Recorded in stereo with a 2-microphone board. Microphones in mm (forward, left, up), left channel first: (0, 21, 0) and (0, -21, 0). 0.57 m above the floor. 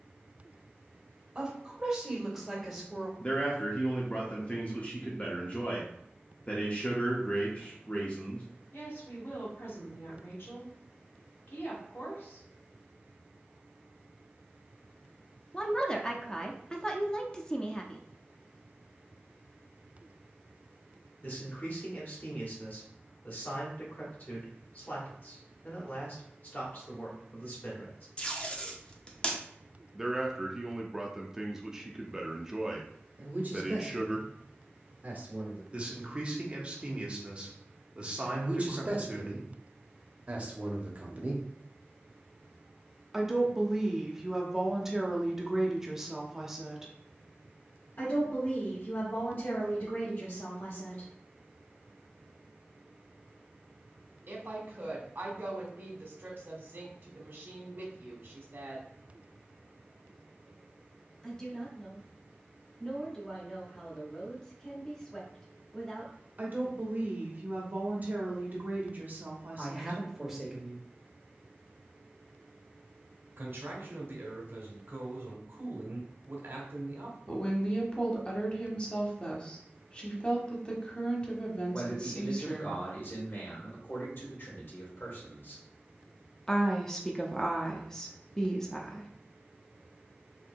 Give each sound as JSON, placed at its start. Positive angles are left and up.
{"t": 1.4, "sound": "a woman speaking", "side_deg": -15, "distance_m": 2.0}
{"t": 3.2, "sound": "a man speaking", "side_deg": 35, "distance_m": 0.8}
{"t": 8.7, "sound": "a woman speaking", "side_deg": 70, "distance_m": 2.5}
{"t": 15.5, "sound": "a woman speaking", "side_deg": 20, "distance_m": 0.6}
{"t": 21.2, "sound": "a man speaking", "side_deg": 45, "distance_m": 1.7}
{"t": 28.2, "sound": "tape being pulled", "side_deg": 25, "distance_m": 0.8}
{"t": 29.9, "sound": "a man speaking", "side_deg": -10, "distance_m": 0.6}
{"t": 33.2, "sound": "a man speaking", "side_deg": -45, "distance_m": 1.5}
{"t": 35.7, "sound": "a man speaking", "side_deg": -25, "distance_m": 1.1}
{"t": 38.3, "sound": "a man speaking", "side_deg": -35, "distance_m": 0.8}
{"t": 43.1, "sound": "a woman speaking", "side_deg": -10, "distance_m": 0.7}
{"t": 48.0, "sound": "a woman speaking", "side_deg": 55, "distance_m": 1.7}
{"t": 54.3, "sound": "a woman speaking", "side_deg": -55, "distance_m": 1.4}
{"t": 61.2, "sound": "a woman speaking", "side_deg": 15, "distance_m": 1.1}
{"t": 66.4, "sound": "a woman speaking", "side_deg": -45, "distance_m": 1.3}
{"t": 69.6, "sound": "a man speaking", "side_deg": -5, "distance_m": 1.6}
{"t": 73.4, "sound": "a man speaking", "side_deg": -65, "distance_m": 1.5}
{"t": 77.3, "sound": "a woman speaking", "side_deg": 25, "distance_m": 1.1}
{"t": 81.7, "sound": "a man speaking", "side_deg": 55, "distance_m": 2.5}
{"t": 86.5, "sound": "a woman speaking", "side_deg": 10, "distance_m": 0.6}